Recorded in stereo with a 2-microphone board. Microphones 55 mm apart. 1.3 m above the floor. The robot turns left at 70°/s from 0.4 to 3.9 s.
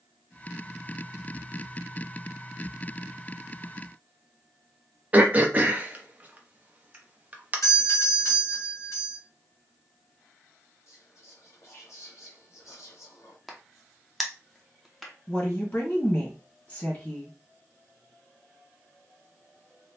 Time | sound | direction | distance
5.1 | throat clearing | 25° right (ahead or behind) | 0.6 m
7.6 | a doorbell | 80° left | 1.7 m
10.9 | whispering | 55° left (ahead or behind) | 1.4 m
13.5 | a crack | centre (ahead or behind) | 0.6 m
15.3 | a woman speaking | 25° left (ahead or behind) | 1.6 m